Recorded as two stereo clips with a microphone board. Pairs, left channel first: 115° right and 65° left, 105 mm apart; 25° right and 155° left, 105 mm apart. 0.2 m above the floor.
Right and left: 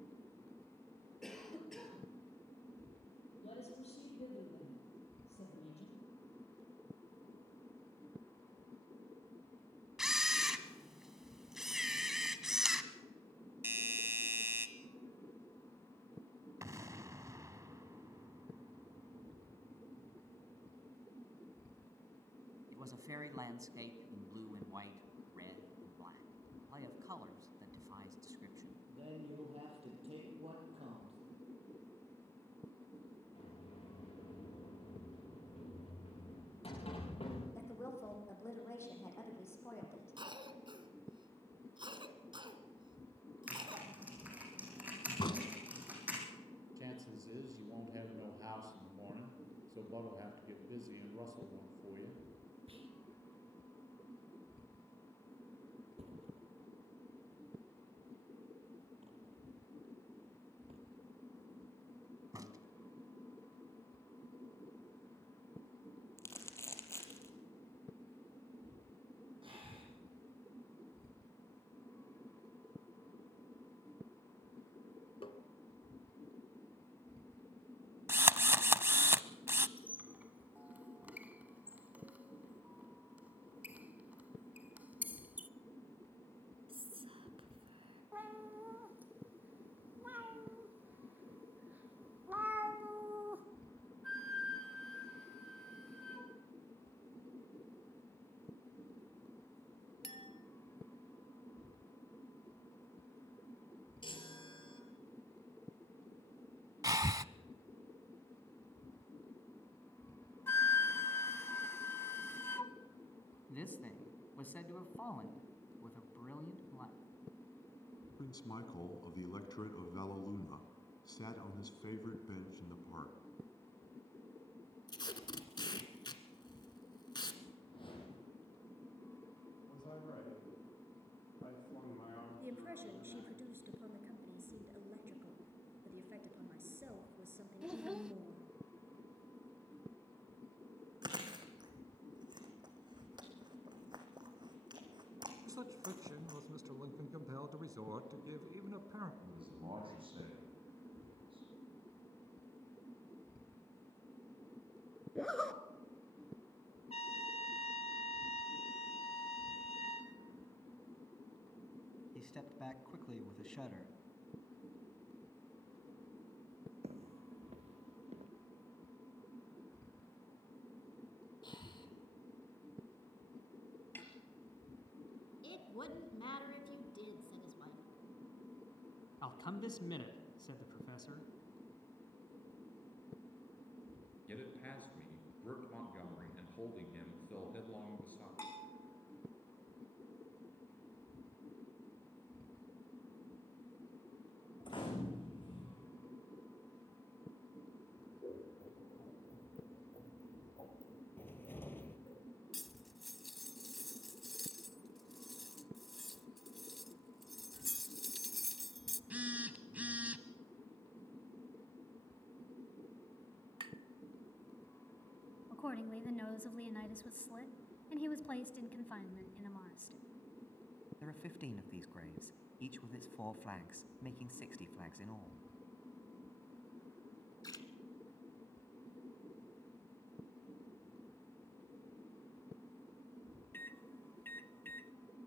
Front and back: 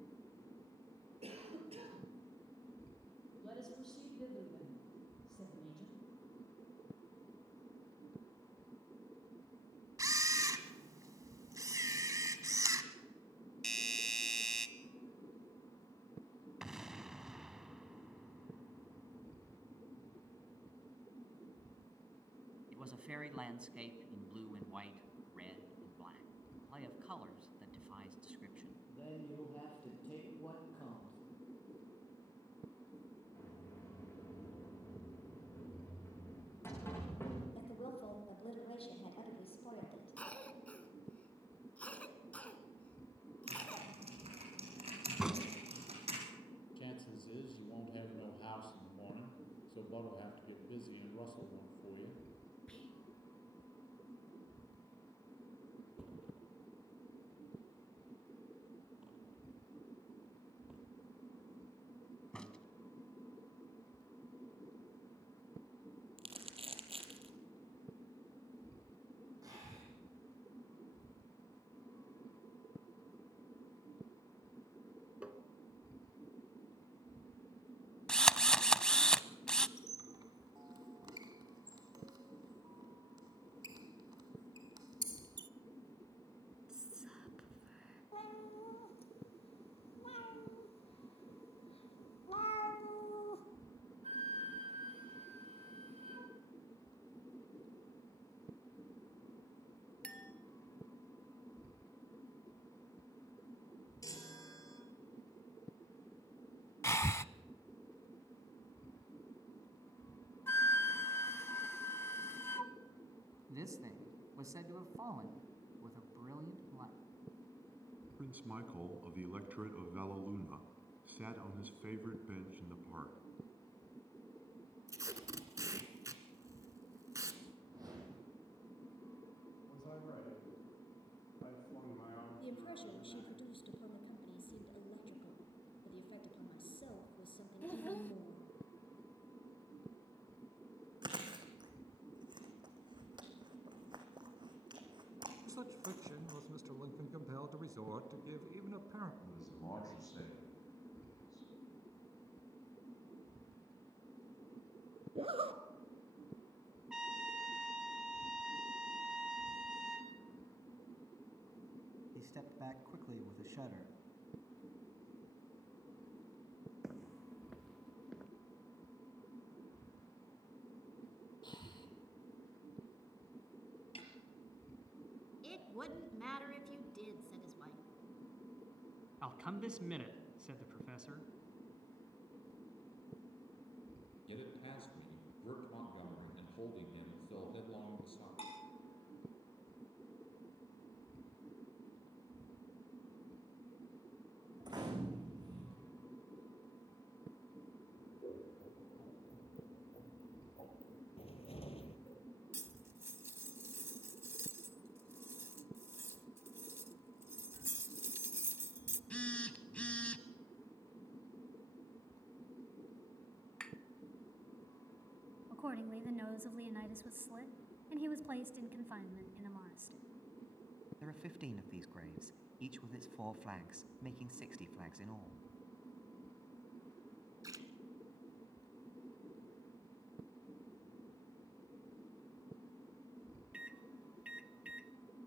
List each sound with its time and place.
1.2 s a cough: 160° left, 5 m
3.4 s a woman speaking: 105° right, 7 m
10.0 s a camera shutter: 150° left, 1.7 m
13.6 s a doorbell: 55° left, 1.8 m
16.6 s an explosion: 75° left, 0.8 m
22.7 s a man speaking: 85° left, 1.5 m
28.9 s a man speaking: 55° left, 5.5 m
33.4 s a sliding door: 90° right, 8.5 m
37.5 s a woman speaking: 45° right, 7 m
40.2 s a cough: 50° left, 2.5 m
43.5 s typing on a keyboard: 140° left, 5.5 m
45.2 s a crack: 120° right, 1.6 m
46.8 s a man speaking: 10° left, 4.5 m
52.7 s whispering: 60° left, 2 m
56.0 s a thud: 75° left, 2.5 m
62.3 s a crack: 55° left, 1.3 m
66.2 s crumpling: 175° right, 2.5 m
69.4 s breathing: 100° left, 9.5 m
75.2 s tapping: 125° right, 1.5 m
78.1 s a drill: 50° left, 0.6 m
79.8 s a squeak: 135° left, 0.6 m
86.7 s whispering: 75° left, 2.5 m
88.1 s a cat meowing: 5° right, 2 m
94.0 s a flute: 160° left, 5.5 m
100.0 s a clink: 100° right, 1.8 m
104.0 s a chime: 75° right, 4 m
106.8 s breathing: 30° left, 0.6 m
110.5 s a flute: 65° right, 0.9 m
113.5 s a man speaking: 175° right, 1.7 m
118.2 s a man speaking: 135° right, 1.7 m
124.9 s tape being pulled: 150° right, 1.8 m
127.6 s a whoosh: 150° right, 6.5 m
129.7 s a man speaking: 65° right, 7.5 m
132.4 s a woman speaking: straight ahead, 3.5 m
137.6 s a child speaking: 5° left, 0.6 m
141.0 s chewing: 115° left, 3 m
145.5 s a man speaking: 110° left, 1.6 m
149.2 s a man speaking: 35° left, 9.5 m
155.2 s a zipper: 160° left, 1.1 m
156.9 s a trumpet: 120° right, 2.5 m
162.2 s a man speaking: 170° left, 1.4 m
166.8 s footsteps: 70° left, 0.7 m; by 168.3 s 65° left, 1.9 m
171.4 s breathing: 65° right, 2.5 m
173.9 s a snare drum: 45° right, 4.5 m
175.4 s a woman speaking: 105° right, 2 m
179.2 s a man speaking: 125° right, 1.4 m
184.3 s a man speaking: 40° right, 4 m
188.4 s a bell: 50° right, 6 m
194.6 s a gunshot: 155° right, 5 m
198.0 s scissors: 60° right, 7.5 m
201.2 s a cupboard door: 40° right, 1.5 m
202.5 s cutlery clinking: 155° left, 0.6 m
209.1 s a phone buzzing: 30° left, 1.0 m
213.6 s tapping: 55° left, 0.5 m
215.5 s a woman speaking: 165° right, 1.0 m
221.0 s a man speaking: 150° right, 1.0 m
227.4 s a splash: 155° right, 1.2 m
233.5 s a microwave: 140° right, 0.8 m